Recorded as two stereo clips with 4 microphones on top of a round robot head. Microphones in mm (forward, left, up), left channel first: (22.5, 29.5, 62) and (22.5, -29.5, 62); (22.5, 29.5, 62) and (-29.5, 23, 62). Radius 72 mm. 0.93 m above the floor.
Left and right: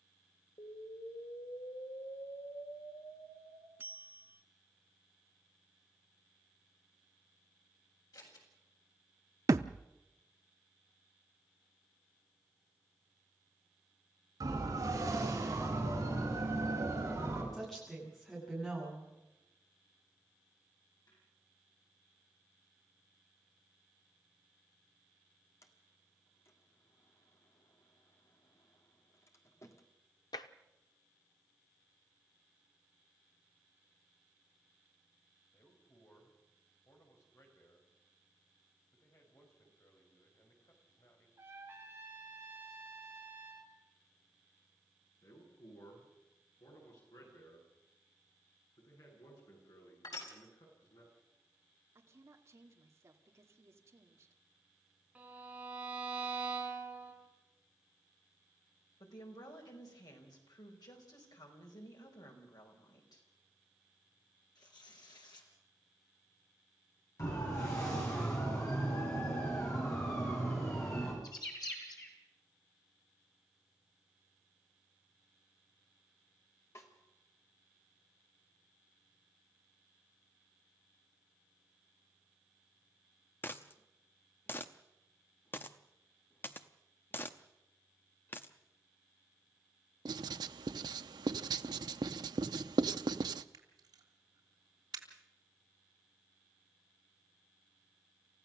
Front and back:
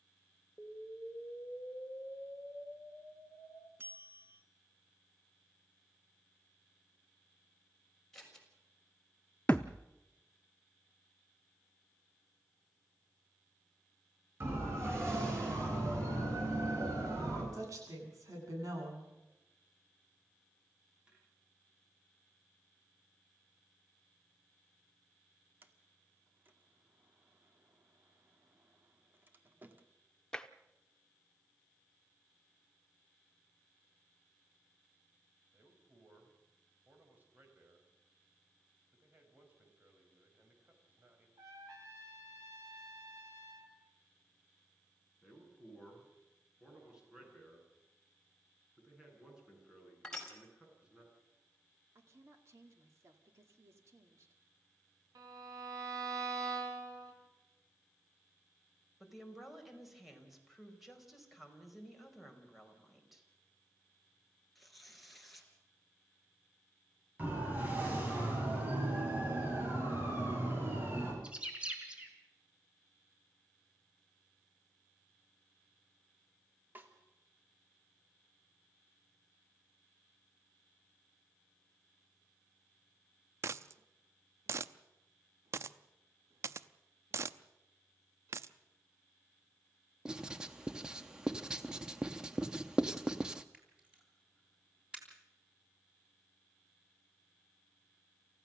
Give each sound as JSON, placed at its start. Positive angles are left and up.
{"t": 0.6, "sound": "an explosion", "azimuth_deg": 75, "distance_m": 2.5}
{"t": 3.8, "sound": "a bell", "azimuth_deg": -140, "distance_m": 0.9}
{"t": 8.1, "sound": "scissors", "azimuth_deg": 95, "distance_m": 6.5}
{"t": 9.5, "sound": "a thud", "azimuth_deg": -65, "distance_m": 0.5}
{"t": 14.4, "sound": "a siren", "azimuth_deg": -120, "distance_m": 9.0}
{"t": 17.5, "sound": "a woman speaking", "azimuth_deg": 175, "distance_m": 10.0}
{"t": 21.1, "sound": "a snare drum", "azimuth_deg": 115, "distance_m": 7.5}
{"t": 25.6, "sound": "a sliding door", "azimuth_deg": 135, "distance_m": 2.0}
{"t": 30.3, "sound": "tapping", "azimuth_deg": 85, "distance_m": 0.8}
{"t": 35.5, "sound": "a man speaking", "azimuth_deg": 135, "distance_m": 6.0}
{"t": 41.4, "sound": "a trumpet", "azimuth_deg": -150, "distance_m": 6.5}
{"t": 45.2, "sound": "a man speaking", "azimuth_deg": 115, "distance_m": 9.5}
{"t": 50.0, "sound": "crushing", "azimuth_deg": 85, "distance_m": 5.0}
{"t": 52.0, "sound": "a woman speaking", "azimuth_deg": -135, "distance_m": 2.0}
{"t": 55.1, "sound": "a violin", "azimuth_deg": -165, "distance_m": 5.0}
{"t": 59.0, "sound": "a woman speaking", "azimuth_deg": 100, "distance_m": 5.0}
{"t": 64.5, "sound": "tearing paper", "azimuth_deg": 100, "distance_m": 3.5}
{"t": 67.2, "sound": "a siren", "azimuth_deg": 130, "distance_m": 9.5}
{"t": 71.2, "sound": "a bird", "azimuth_deg": 120, "distance_m": 4.0}
{"t": 76.8, "sound": "a snare drum", "azimuth_deg": 135, "distance_m": 3.0}
{"t": 83.4, "sound": "a dropped coin", "azimuth_deg": 155, "distance_m": 0.7}
{"t": 90.0, "sound": "writing", "azimuth_deg": -90, "distance_m": 0.7}
{"t": 93.5, "sound": "a camera shutter", "azimuth_deg": -100, "distance_m": 3.5}